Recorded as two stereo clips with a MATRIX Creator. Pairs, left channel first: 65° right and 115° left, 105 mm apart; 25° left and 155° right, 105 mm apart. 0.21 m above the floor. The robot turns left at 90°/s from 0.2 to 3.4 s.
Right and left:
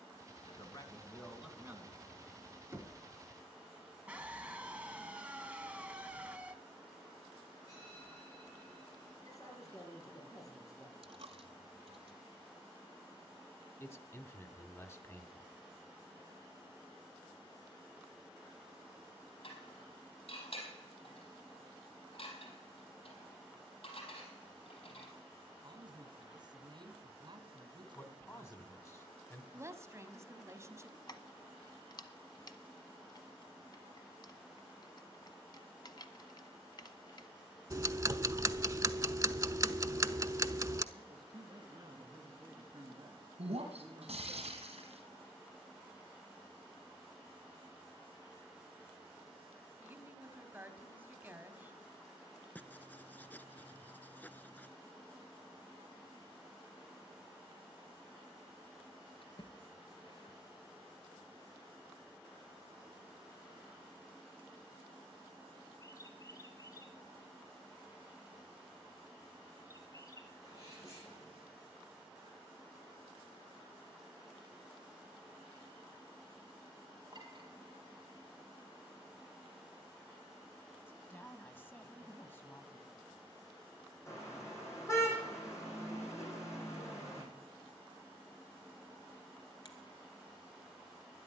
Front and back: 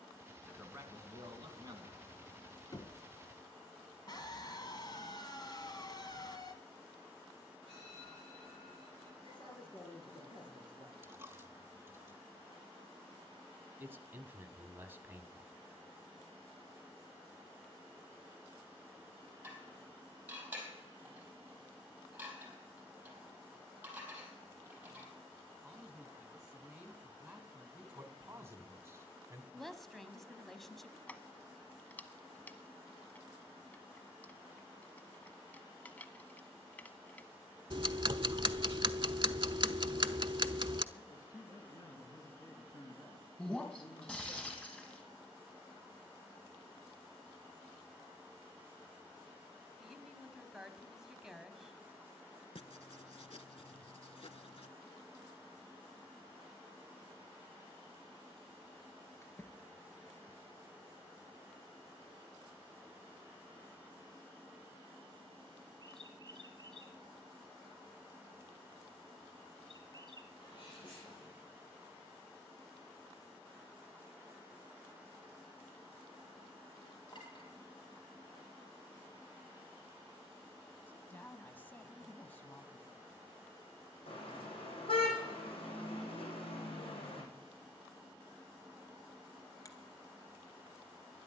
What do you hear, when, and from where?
0.4 s a man speaking: 65° right, 2.5 m; by 2.1 s 145° left, 2.5 m
2.7 s knocking: 55° left, 1.1 m; by 3.0 s 35° left, 1.1 m
4.1 s a scream: 40° left, 1.8 m
7.6 s a bell: 15° right, 8 m
9.2 s a man speaking: 15° right, 3.5 m
11.0 s a dropped coin: 135° left, 0.8 m
13.8 s a man speaking: 105° right, 1.2 m
19.4 s dishes clattering: 85° right, 4.5 m
25.6 s a man speaking: 120° left, 2 m
27.9 s a man speaking: 110° right, 1.3 m
29.5 s a woman speaking: 110° left, 1.2 m
31.1 s keys jangling: 45° right, 1.0 m
37.7 s ticking: 165° left, 0.5 m
40.9 s a man speaking: 65° left, 2 m
43.4 s breaking glass: 105° left, 3.5 m
49.8 s a woman speaking: 130° left, 1.3 m
52.5 s writing: 5° left, 0.5 m
59.2 s a splash: 40° right, 1.4 m
65.8 s a bird: 115° right, 1.6 m
70.4 s a sneeze: 15° right, 6 m
77.1 s a clink: 65° left, 4 m
80.9 s a woman speaking: 25° right, 1.3 m
84.1 s a car horn: 5° right, 6 m
89.7 s a finger snap: 30° right, 2 m